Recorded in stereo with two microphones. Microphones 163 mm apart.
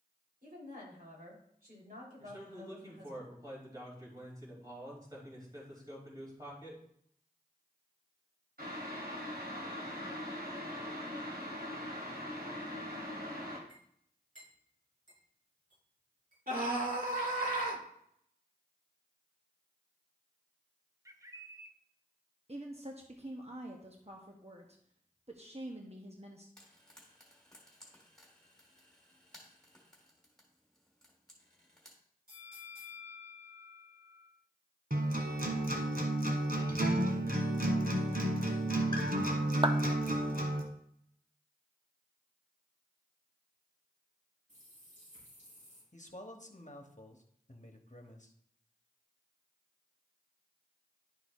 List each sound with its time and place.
0.4 s a woman speaking: 75° right (ahead or behind), 4 m
2.2 s a man speaking: 25° right (ahead or behind), 3.5 m
8.6 s boiling: 80° right, 2 m
13.7 s a clink: 60° right (ahead or behind), 5 m
16.5 s a scream: 65° right (ahead or behind), 2 m
21.1 s a bird: 20° right (ahead or behind), 0.6 m
22.5 s a woman speaking: 45° right (ahead or behind), 0.9 m
26.6 s frying: 5° left (ahead or behind), 2.5 m
32.3 s a bell: 85° right, 5 m
34.9 s a guitar: 70° right (ahead or behind), 1.5 m
39.6 s a clap: 30° right (ahead or behind), 0.6 m
44.5 s a running tap: 55° right (ahead or behind), 5 m
45.9 s a man speaking: 50° left (ahead or behind), 1.1 m